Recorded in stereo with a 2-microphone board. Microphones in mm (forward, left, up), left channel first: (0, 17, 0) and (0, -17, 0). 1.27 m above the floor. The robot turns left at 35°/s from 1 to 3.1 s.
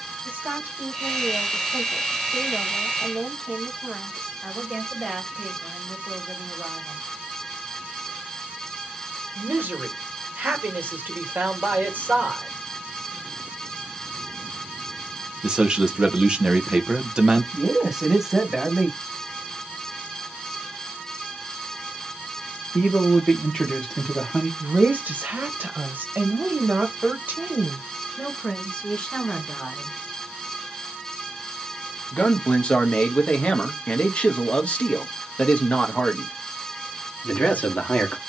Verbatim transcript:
The Scotch began wheeled the temple, came over, and then came the time. I will get the bath paper and look over the arrival. Misery. Happiness is to be found by its side. The Socialist Revolutionary paper demand... Yes, and it said badly. Evil would be introduced into the honey. He raised his hat to us, and we not thirteen. No, Prince, you shall not die. Gunflints are made with a hammer and a chisel of steel that is not hardened. The dress of the higher...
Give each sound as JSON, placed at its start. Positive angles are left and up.
{"t": 0.2, "sound": "a woman speaking", "azimuth_deg": -120, "distance_m": 1.5}
{"t": 4.4, "sound": "a woman speaking", "side_deg": -10, "distance_m": 1.8}
{"t": 9.3, "sound": "a man speaking", "side_deg": -65, "distance_m": 1.5}
{"t": 15.4, "sound": "a man speaking", "side_deg": -25, "distance_m": 0.9}
{"t": 17.5, "sound": "a man speaking", "side_deg": -10, "distance_m": 1.2}
{"t": 22.7, "sound": "a man speaking", "side_deg": 15, "distance_m": 1.2}
{"t": 24.6, "sound": "a woman speaking", "side_deg": -60, "distance_m": 1.1}
{"t": 28.2, "sound": "a woman speaking", "side_deg": 25, "distance_m": 1.4}
{"t": 32.1, "sound": "a man speaking", "side_deg": 35, "distance_m": 1.0}
{"t": 37.2, "sound": "a man speaking", "side_deg": 45, "distance_m": 1.2}